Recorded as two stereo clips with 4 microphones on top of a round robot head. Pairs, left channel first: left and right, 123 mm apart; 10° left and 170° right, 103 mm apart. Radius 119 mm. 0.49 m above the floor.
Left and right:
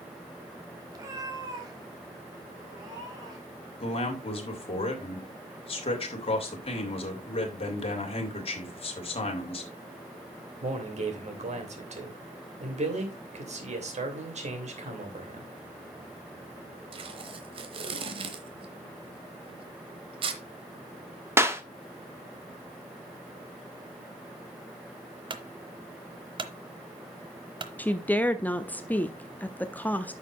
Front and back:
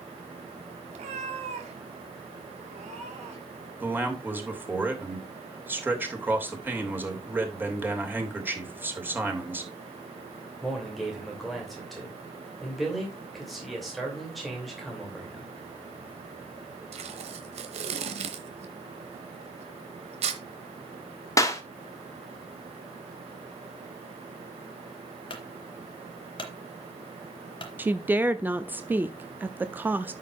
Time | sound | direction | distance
0.9 | a cat meowing | 155° right | 1.1 m
3.8 | a man speaking | 125° left | 2.5 m
10.6 | a man speaking | 75° right | 3 m
16.9 | tape being pulled | 140° right | 0.9 m
21.4 | a clap | 30° right | 1.3 m
25.3 | a clunk | 40° right | 1.0 m
27.8 | a woman speaking | 145° left | 0.7 m